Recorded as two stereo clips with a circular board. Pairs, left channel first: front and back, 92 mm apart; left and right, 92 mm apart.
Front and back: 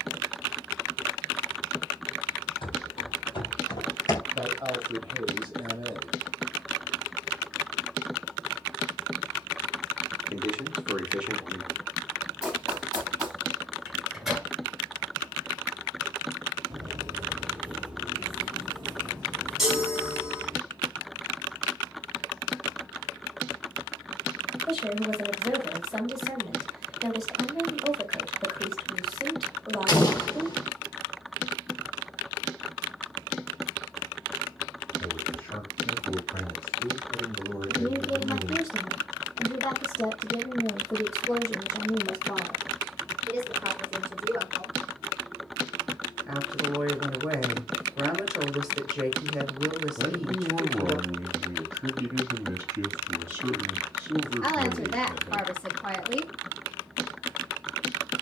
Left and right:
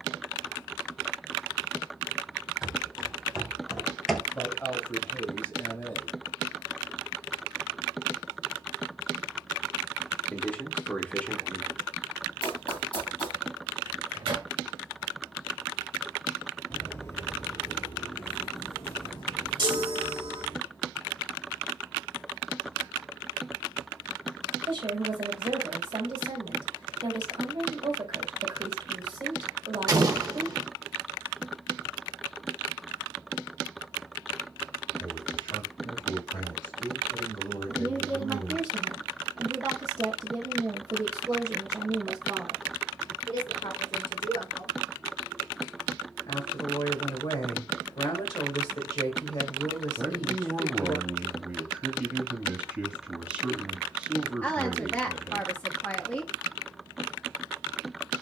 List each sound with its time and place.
2.6 s running footsteps: 5° right, 1.4 m; by 4.2 s 5° left, 0.7 m
4.3 s a man speaking: 145° left, 1.0 m
10.3 s a man speaking: 125° left, 1.1 m
12.4 s running footsteps: 100° left, 2.5 m
13.8 s a microwave: 95° right, 1.7 m
16.7 s footsteps: 155° left, 0.9 m; by 20.6 s 75° left, 2.5 m
19.6 s a chime: 95° right, 2.5 m
24.7 s a woman speaking: 95° right, 2 m
29.9 s an explosion: 40° right, 0.8 m
35.0 s a man speaking: 70° left, 3 m
37.7 s a woman speaking: 45° right, 0.9 m
43.3 s a woman speaking: 115° left, 1.8 m
46.3 s a woman speaking: 100° left, 2 m
50.0 s a man speaking: 150° right, 1.1 m
54.4 s a woman speaking: 55° left, 0.9 m